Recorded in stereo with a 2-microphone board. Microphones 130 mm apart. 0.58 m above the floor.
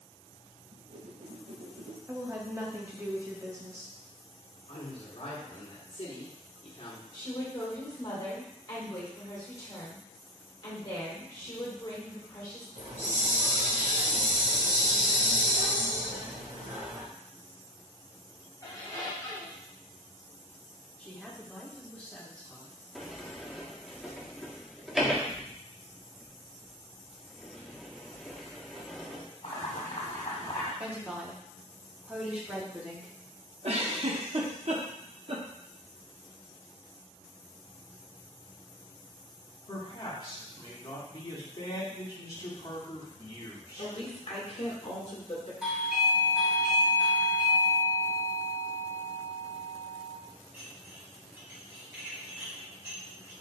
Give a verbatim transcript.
I will have nothing to do with your business. On his arrival in that city, he found she would go to his mother and wait for her return, and there she would bring the precious She had the bite and was satisfied. Twenty-five. Polish bread pudding. Perhaps it may not be as bad as Mister Parker fears. At least I can't alter the... the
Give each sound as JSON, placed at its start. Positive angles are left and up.
{"t": 0.7, "sound": "a whoosh", "side_deg": -60, "distance_m": 0.6}
{"t": 2.1, "sound": "a woman speaking", "side_deg": -20, "distance_m": 0.6}
{"t": 4.7, "sound": "a man speaking", "side_deg": 55, "distance_m": 1.3}
{"t": 7.1, "sound": "a woman speaking", "side_deg": 30, "distance_m": 1.8}
{"t": 12.8, "sound": "a hiss", "side_deg": -75, "distance_m": 1.1}
{"t": 18.6, "sound": "a squeak", "side_deg": 30, "distance_m": 1.0}
{"t": 21.0, "sound": "a woman speaking", "side_deg": 10, "distance_m": 1.0}
{"t": 22.9, "sound": "a sliding door", "side_deg": 0, "distance_m": 0.8}
{"t": 29.4, "sound": "boiling", "side_deg": 65, "distance_m": 1.6}
{"t": 30.8, "sound": "a woman speaking", "side_deg": -10, "distance_m": 1.1}
{"t": 33.6, "sound": "a giggle", "side_deg": -50, "distance_m": 0.7}
{"t": 39.7, "sound": "a man speaking", "side_deg": 45, "distance_m": 1.2}
{"t": 43.8, "sound": "a woman speaking", "side_deg": 55, "distance_m": 1.3}
{"t": 45.6, "sound": "a doorbell", "side_deg": -5, "distance_m": 1.1}
{"t": 50.5, "sound": "dishes clattering", "side_deg": -15, "distance_m": 2.0}